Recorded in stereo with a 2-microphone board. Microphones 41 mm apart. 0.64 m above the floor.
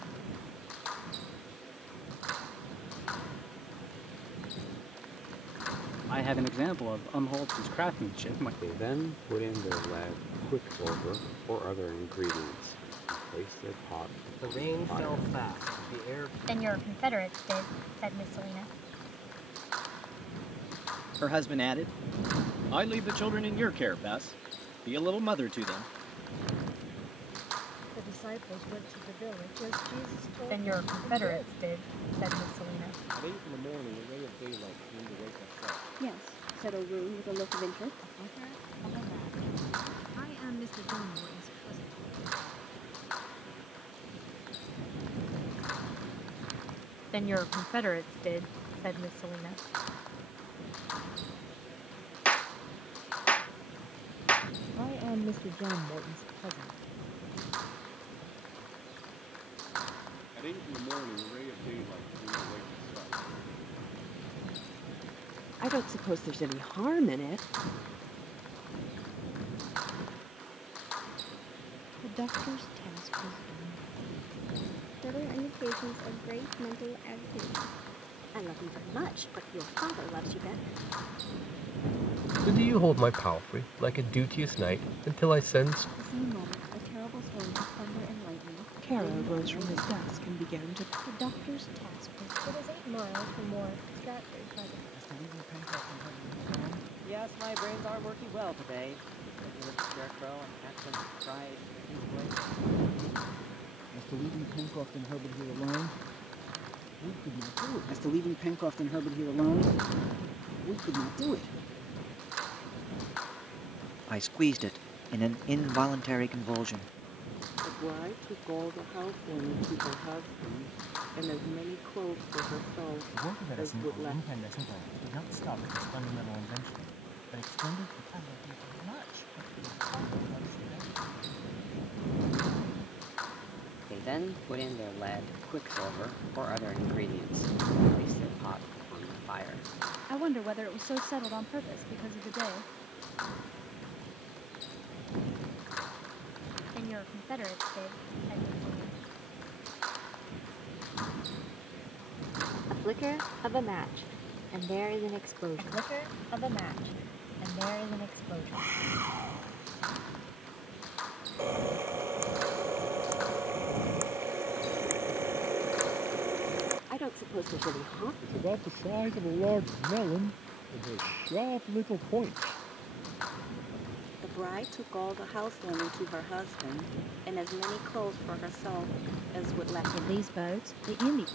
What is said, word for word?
I have an example of Umholtz's craftsmanship. They then put in their lead quicksilver or other ingredients and placed their pot The on rain fire. fell fast. The air. Then your Confederates did, said Miss Selina. Her husband added, I leave the children in your care, Bess. Be a little mother to them. The disciples went to the village as Jesus told them. Then your Confederates did, said Miss Selina. At eight in the morning, a ray of daylight came to wake us up. Yes, said O'Roon with a look of interest. A flicker of a match. I am Mister Dunmore's cousin. Then your Confederates did, said Miss Selina. I am Mister John Morton's cousin. At eight in the morning, a ray of daylight came to wake us up. I don't suppose there's any harm in it. The doctor's task was done. There were indications of great mental agitation. I love you very much, but your father loves you better. So do you hold my palfrey like a duteous knight until I send... At the same moment, a terrible storm of thunder and lightning... Caro rose from his desk and began to... The doctor's task was... It was eight miles from Warwick to Stratford, but... Mister Weasley Pencroft been having a good time? Yes, my brains aren't working well today. Thinking of the Scarecrow and Catherine Pryde Kingsley. Mister leaving Pencroft and Herbert here alone? We could not do it. Mister leaving Pencroft and Herbert here alone? We could not do it. I squeezed it in an involuntary convulsion. The bride took all the house linen to her husband and as many clothes for herself as would last. Did not stop at this fundamental invention, but extended to... I love you very much, but your father loves you better. They then put in their lead, quicksilver, or other ingredients, and placed their pot on the fire. I wonder whether it was so settled on purpose because of the day. Then your Confederates did, said Miss Selina. A flicker of a match, and there is an explosion. A flicker of a match, and there is an explosion. I don't suppose there's any harm. It's about the size of a large melon. It has sharp little points. The bride took all the house linen to her husband and as many clothes for herself as would last. In these boats, the Indians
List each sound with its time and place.
6.1 s a man speaking: 20° left (ahead or behind)
8.6 s a man speaking: 60° left (ahead or behind)
14.4 s a man speaking: 70° left (ahead or behind)
16.5 s a woman speaking: centre (ahead or behind)
21.2 s a man speaking: 25° right (ahead or behind)
27.9 s a woman speaking: 20° left (ahead or behind)
30.5 s a woman speaking: 75° right (ahead or behind)
33.1 s a man speaking: 55° right (ahead or behind)
36.0 s a woman speaking: 25° right (ahead or behind)
38.0 s a woman speaking: 60° left (ahead or behind)
40.2 s a woman speaking: 20° left (ahead or behind)
47.1 s a woman speaking: 30° left (ahead or behind)
52.2 s a clap: 35° left (ahead or behind)
54.8 s a woman speaking: 60° right (ahead or behind)
60.4 s a man speaking: 30° left (ahead or behind)
65.6 s a woman speaking: 20° left (ahead or behind)
72.0 s a woman speaking: 10° left (ahead or behind)
75.0 s a woman speaking: 50° left (ahead or behind)
78.3 s a woman speaking: 30° right (ahead or behind)
82.5 s a man speaking: 40° left (ahead or behind)
86.0 s a woman speaking: 45° right (ahead or behind)
88.8 s a woman speaking: centre (ahead or behind)
91.1 s a woman speaking: centre (ahead or behind)
92.5 s a woman speaking: 75° right (ahead or behind)
94.9 s a man speaking: centre (ahead or behind)
97.0 s a man speaking: 50° right (ahead or behind)
103.9 s a man speaking: 25° left (ahead or behind)
107.9 s a man speaking: centre (ahead or behind)
114.1 s a man speaking: 20° left (ahead or behind)
117.6 s a woman speaking: 55° right (ahead or behind)
123.1 s a man speaking: 80° left
128.1 s a woman speaking: 80° right
133.9 s a man speaking: 35° left (ahead or behind)
140.1 s a woman speaking: 35° right (ahead or behind)
146.8 s a woman speaking: 20° right (ahead or behind)
152.7 s a woman speaking: 50° right (ahead or behind)
155.6 s a woman speaking: 40° left (ahead or behind)
158.5 s a scream: 65° right (ahead or behind)
161.4 s a camera shutter: 75° right (ahead or behind)
166.9 s a woman speaking: 45° left (ahead or behind)
168.2 s a man speaking: 85° right
174.2 s a woman speaking: 5° right (ahead or behind)
179.9 s a woman speaking: 15° right (ahead or behind)